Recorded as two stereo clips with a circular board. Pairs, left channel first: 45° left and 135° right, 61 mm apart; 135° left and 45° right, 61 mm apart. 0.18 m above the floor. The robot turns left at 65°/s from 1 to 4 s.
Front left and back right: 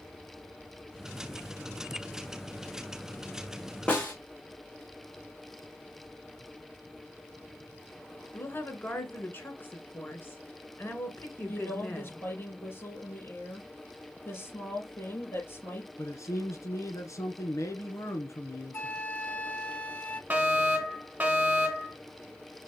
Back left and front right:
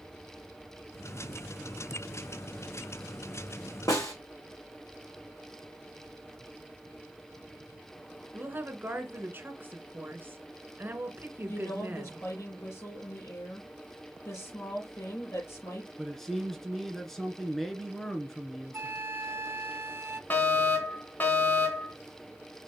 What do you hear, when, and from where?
3.9 s a snare drum: 115° left, 2 m; by 4.1 s 110° left, 2 m
8.3 s a woman speaking: 5° left, 2.5 m
11.5 s a woman speaking: 100° left, 5 m
16.0 s a man speaking: 50° left, 2 m
18.7 s a flute: 15° right, 0.6 m
20.3 s a fire alarm: 175° left, 2.5 m